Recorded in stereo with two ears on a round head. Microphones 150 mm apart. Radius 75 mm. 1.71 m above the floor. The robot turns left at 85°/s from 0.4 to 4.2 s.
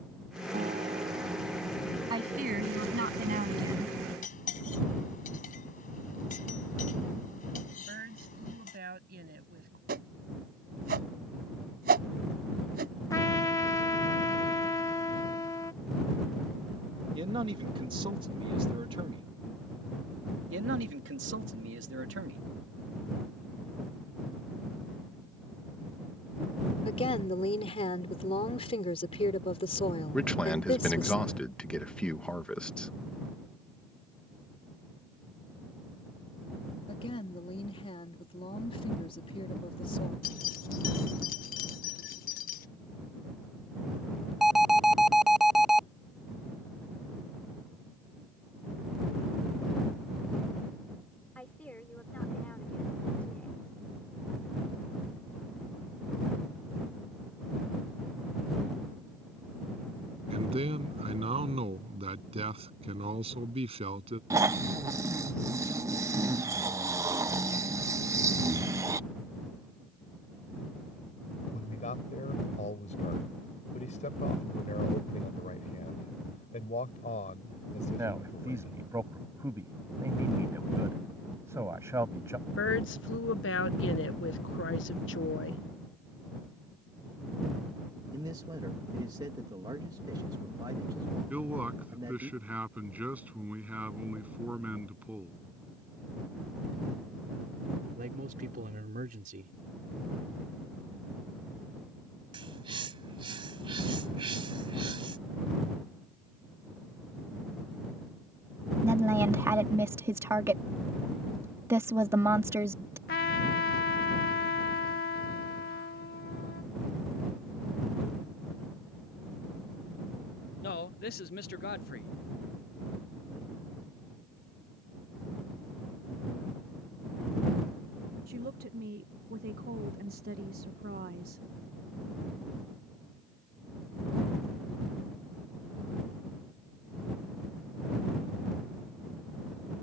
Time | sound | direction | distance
0.5 | a guitar | 90° right | ?
2.1 | a woman speaking | 25° right | ?
4.2 | cutlery clinking | 50° left (ahead or behind) | ?
7.8 | a woman speaking | 60° right (ahead or behind) | ?
9.9 | a whoosh | 60° right (ahead or behind) | ?
13.1 | a trumpet | 20° left (ahead or behind) | ?
17.1 | a man speaking | 30° right (ahead or behind) | ?
20.5 | a man speaking | 85° right | ?
26.9 | a woman speaking | 35° left (ahead or behind) | ?
30.1 | a man speaking | 5° left (ahead or behind) | ?
36.9 | a woman speaking | 35° left (ahead or behind) | ?
40.2 | keys jangling | 55° left (ahead or behind) | ?
44.4 | an alarm | centre (ahead or behind) | ?
51.4 | a woman speaking | 10° left (ahead or behind) | ?
60.3 | a man speaking | 35° right (ahead or behind) | ?
64.3 | snoring | 20° right (ahead or behind) | ?
71.5 | a man speaking | 45° left (ahead or behind) | ?
78.0 | a man speaking | 15° right (ahead or behind) | ?
82.5 | a woman speaking | 80° left | ?
88.1 | a man speaking | 25° right (ahead or behind) | ?
91.3 | a man speaking | 10° right (ahead or behind) | ?
98.0 | a man speaking | 55° right (ahead or behind) | ?
102.3 | a bird | 30° right (ahead or behind) | ?
108.8 | a woman speaking | 15° right (ahead or behind) | ?
113.1 | a trumpet | 60° left (ahead or behind) | ?
120.6 | a man speaking | 60° left (ahead or behind) | ?
128.3 | a woman speaking | 60° right (ahead or behind) | ?